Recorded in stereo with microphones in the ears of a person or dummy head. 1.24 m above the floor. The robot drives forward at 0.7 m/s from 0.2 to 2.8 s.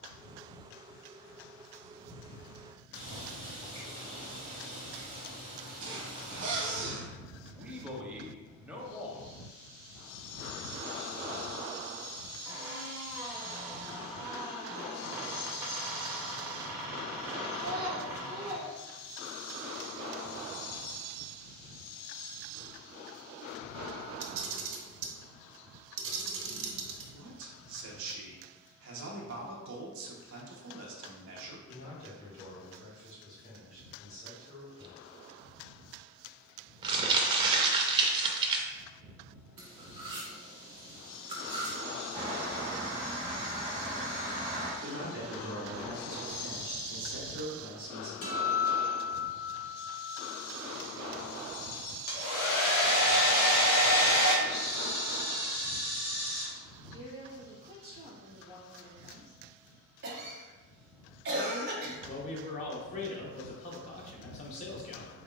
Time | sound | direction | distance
2.9 | boiling | 30° right (ahead or behind) | 1.1 m
5.8 | a zipper | 75° right (ahead or behind) | 0.8 m
7.4 | a man speaking | 5° right (ahead or behind) | 0.7 m
12.4 | a squeak | 15° right (ahead or behind) | 0.7 m
17.5 | a child speaking | 10° right (ahead or behind) | 0.9 m
24.2 | a camera shutter | 65° right (ahead or behind) | 0.9 m
27.1 | a man speaking | 65° right (ahead or behind) | 0.8 m
31.7 | a man speaking | 35° left (ahead or behind) | 1.6 m
34.8 | crumpling | 25° right (ahead or behind) | 0.5 m
39.6 | cutlery clinking | 20° right (ahead or behind) | 0.5 m
42.1 | a bird | 35° right (ahead or behind) | 1.7 m
44.8 | a man speaking | 55° right (ahead or behind) | 1.2 m
48.2 | a guitar | 40° left (ahead or behind) | 1.5 m
52.1 | a hair dryer | 50° left (ahead or behind) | 1.0 m
54.5 | a camera shutter | 10° left (ahead or behind) | 1.2 m
56.9 | a woman speaking | 25° right (ahead or behind) | 1.1 m
60.0 | a cough | 50° right (ahead or behind) | 0.8 m
62.0 | a man speaking | 40° left (ahead or behind) | 0.8 m